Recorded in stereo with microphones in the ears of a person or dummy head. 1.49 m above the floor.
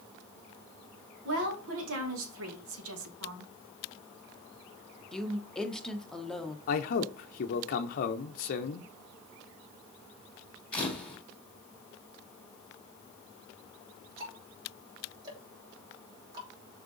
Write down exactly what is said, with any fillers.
Well, put it down as three, suggested Paul. You instant alone. I hope you will come home soon.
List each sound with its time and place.
1.2 s a woman speaking: 65° right (ahead or behind), 2 m; by 3.5 s 80° right, 1.6 m
5.1 s a woman speaking: 5° left (ahead or behind), 1.1 m
6.7 s a man speaking: 45° left (ahead or behind), 0.7 m
10.7 s a camera shutter: 10° left (ahead or behind), 3 m
14.2 s ticking: 20° right (ahead or behind), 3 m